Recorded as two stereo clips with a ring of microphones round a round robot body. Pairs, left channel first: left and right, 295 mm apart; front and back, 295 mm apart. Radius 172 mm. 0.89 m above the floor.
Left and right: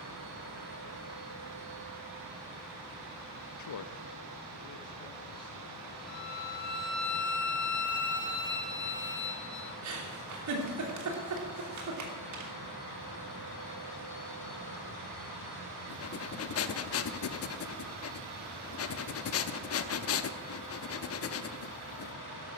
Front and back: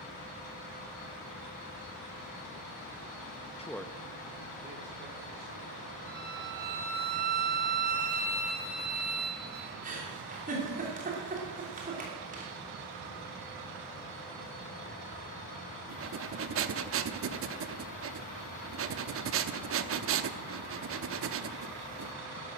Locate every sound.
3.6 s a man speaking: 70° left, 0.8 m; by 5.8 s 135° left, 3.5 m
6.1 s a violin: 120° left, 3 m
9.8 s a giggle: 115° right, 2.5 m
15.9 s breathing: 135° left, 0.8 m